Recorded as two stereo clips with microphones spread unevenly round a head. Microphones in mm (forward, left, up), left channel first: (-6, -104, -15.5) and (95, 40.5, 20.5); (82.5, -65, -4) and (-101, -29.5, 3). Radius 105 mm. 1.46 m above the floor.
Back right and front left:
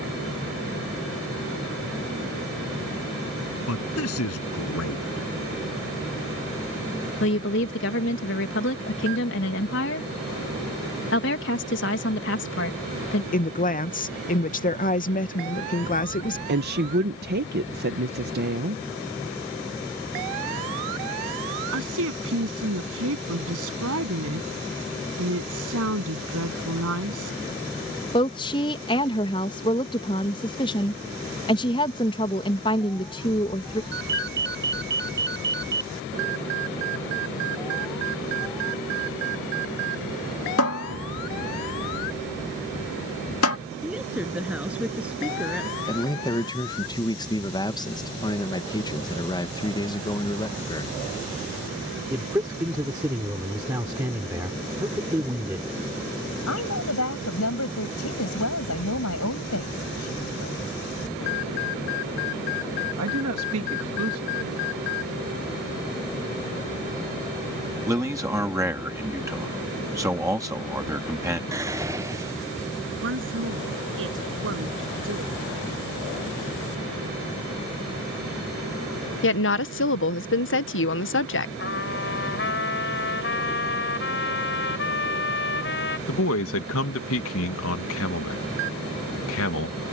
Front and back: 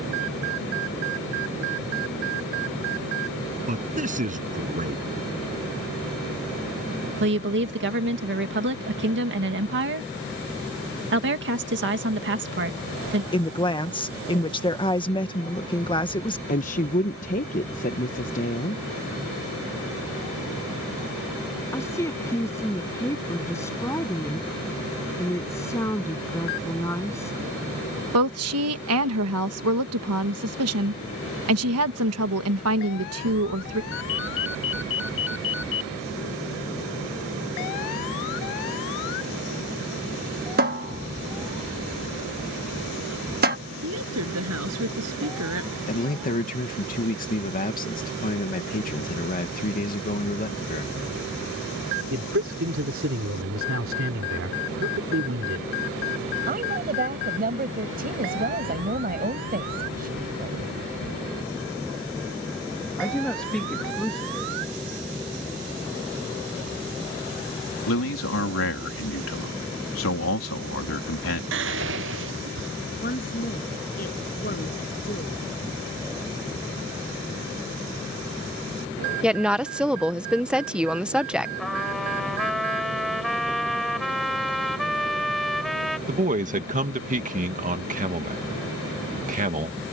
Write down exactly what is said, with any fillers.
But this is great. Will you believe the government of a republic, a kingdom, and an empire? Albert cast his eyes on the passport. In the glass, in which their eyes met in the looking glass, it was... And she wouldn't take it, said Missus Dale. I see a piece in the paper describing it, and it sounded quite nice. Both she and her house were looked upon with suspicion, and she had some trouble in finding the two or three... the house with the speaker in. At length I returned from two weeks' leave of absence to find that my patrons had arrived three days ago in Rouletteberg. He whisked into the sitting room and was now standing there, perfectly winded. I know the back of number thirteen as well as I know my own face. I do not speak exclusively. Lilies are rare in Utah, so also are their companions. Once more. Yet not a syllable has been said to you on the subject. The boys had come to Peking on Camelback. Camel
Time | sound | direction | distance
3.7 | a man speaking | 140° right | ?
7.2 | a woman speaking | 160° right | ?
13.3 | a woman speaking | 80° right | ?
16.5 | a woman speaking | 45° left | ?
21.7 | a woman speaking | 70° left | ?
28.1 | a woman speaking | 165° left | ?
33.9 | a ringtone | 30° left | ?
40.6 | a cupboard door | 155° right | ?
43.8 | a woman speaking | 140° left | ?
45.9 | a man speaking | 55° right | ?
52.1 | a man speaking | 130° left | ?
56.5 | a woman speaking | 145° right | ?
63.0 | a man speaking | 75° left | ?
67.9 | a man speaking | 20° right | ?
71.5 | whispering | 130° left | ?
73.0 | a woman speaking | 45° left | ?
79.2 | a woman speaking | 105° right | ?
81.6 | a trumpet | 100° right | ?
86.1 | a man speaking | 140° right | ?